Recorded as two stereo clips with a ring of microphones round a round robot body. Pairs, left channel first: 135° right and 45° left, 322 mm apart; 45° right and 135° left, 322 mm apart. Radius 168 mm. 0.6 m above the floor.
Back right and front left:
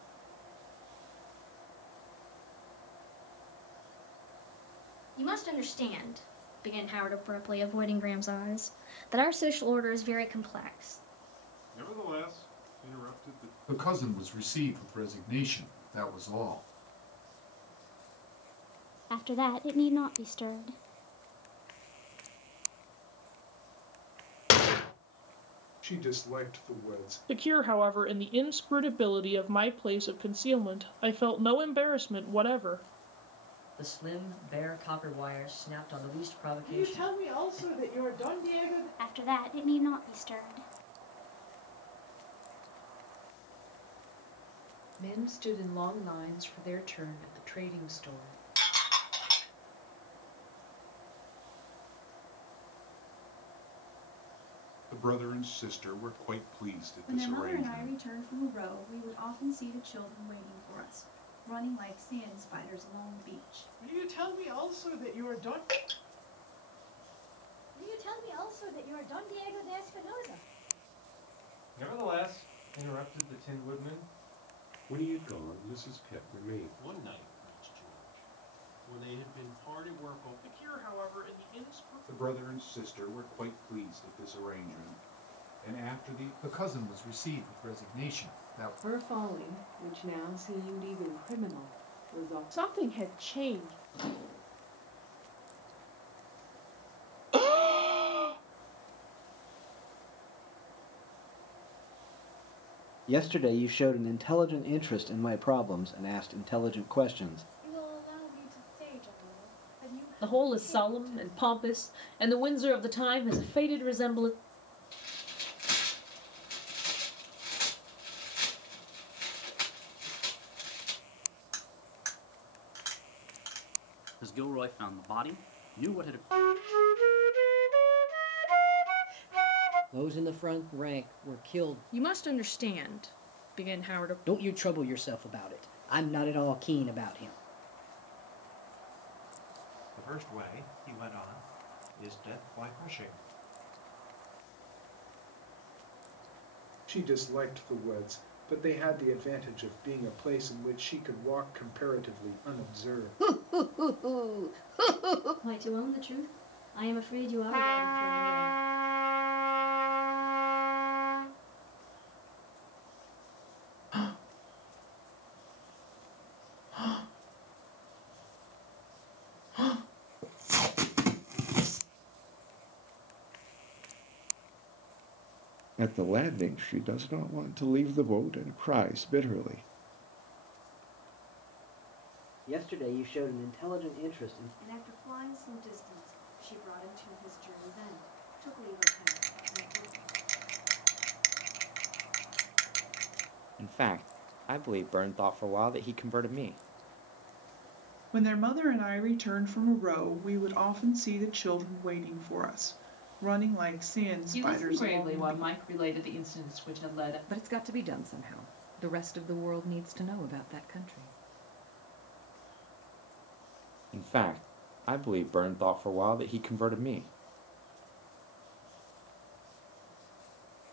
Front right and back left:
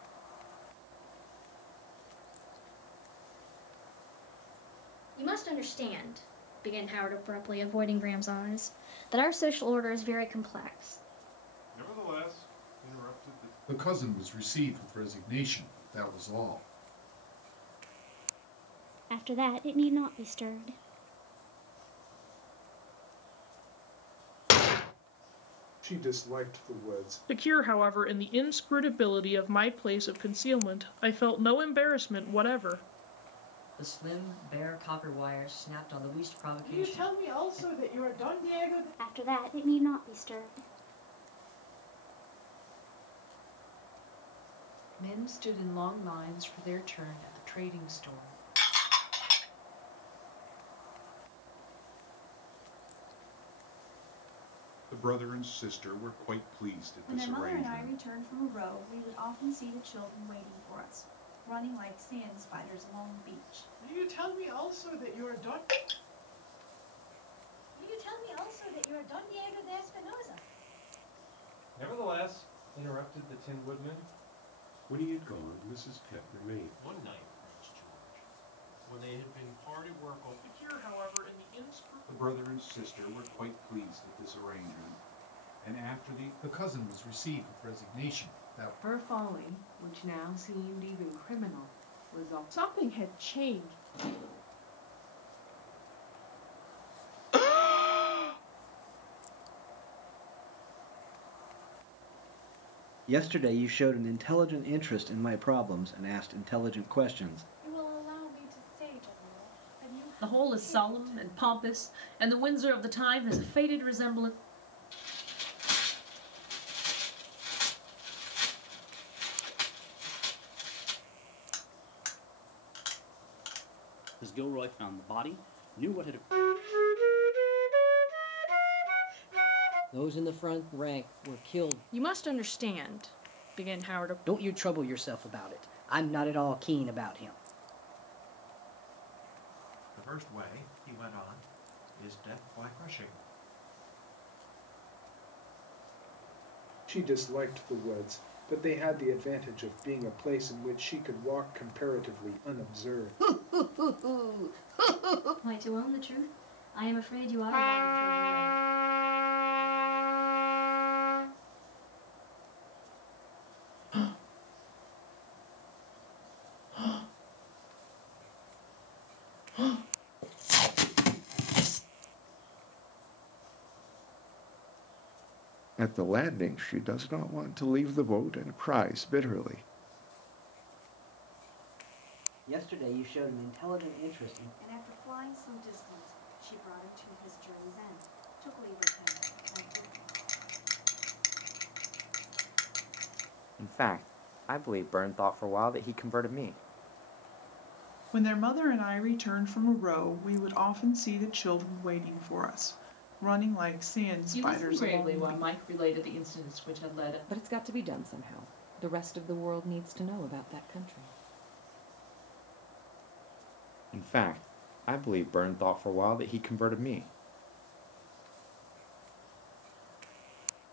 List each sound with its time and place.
5.2 s a woman speaking: 105° right, 3 m; by 11.0 s 60° left, 1.5 m
11.7 s a man speaking: 85° right, 6 m
13.7 s a man speaking: 100° right, 4 m
19.1 s a woman speaking: 170° left, 0.6 m
24.5 s a gunshot: 90° right, 0.5 m
25.8 s a man speaking: 145° right, 2.5 m
27.3 s a woman speaking: 15° right, 0.7 m
33.8 s a man speaking: 85° right, 3 m
36.6 s a woman speaking: 75° right, 2.5 m
39.0 s a woman speaking: 125° right, 1.5 m
45.0 s a woman speaking: 75° right, 2 m
48.6 s dishes clattering: 55° right, 3.5 m
54.9 s a man speaking: 100° right, 2 m
57.1 s a woman speaking: 75° right, 5 m
63.8 s a woman speaking: 95° right, 4.5 m
65.7 s dripping: 55° right, 3.5 m
67.8 s a woman speaking: 55° right, 4.5 m
71.8 s a man speaking: 120° right, 3 m
74.9 s a man speaking: 80° right, 1.9 m
76.8 s a man speaking: 60° right, 5.5 m
80.4 s a woman speaking: 90° right, 3.5 m
82.1 s a man speaking: 50° right, 3.5 m
86.4 s a man speaking: 100° right, 4.5 m
88.8 s a woman speaking: 25° right, 1.7 m
92.5 s a woman speaking: 45° right, 0.8 m
93.9 s a microwave: 85° right, 0.8 m
97.3 s a gasp: 20° right, 0.8 m
103.1 s a man speaking: 160° left, 0.8 m
107.6 s a woman speaking: 70° right, 4 m
110.2 s a woman speaking: 155° left, 1.4 m
113.3 s knocking: 95° right, 2.5 m
114.9 s tearing paper: 70° right, 5 m
121.5 s cutlery clinking: 35° right, 2.5 m
124.2 s a man speaking: 110° right, 1.1 m
126.3 s a flute: 75° left, 0.7 m
129.9 s a man speaking: 10° left, 0.6 m
131.9 s a woman speaking: 130° right, 0.7 m
134.3 s a man speaking: 140° right, 0.7 m
140.0 s a man speaking: 95° right, 3.5 m
146.9 s a man speaking: 65° left, 1.8 m
153.2 s laughter: 130° left, 1.0 m
155.4 s a woman speaking: 65° right, 5 m
157.5 s a trumpet: 55° right, 4 m
163.9 s a gasp: 115° right, 1.7 m
170.2 s tape being pulled: 35° right, 1.0 m
175.8 s a man speaking: 45° left, 0.7 m
182.5 s a man speaking: 160° left, 1.3 m
184.6 s a woman speaking: 85° right, 6 m
188.8 s a bell: 30° left, 0.6 m
193.6 s a man speaking: 25° left, 0.5 m
198.1 s a woman speaking: 5° right, 1.5 m
204.3 s a woman speaking: 100° right, 3.5 m
207.3 s a woman speaking: 70° left, 0.7 m
213.9 s a man speaking: 5° right, 0.7 m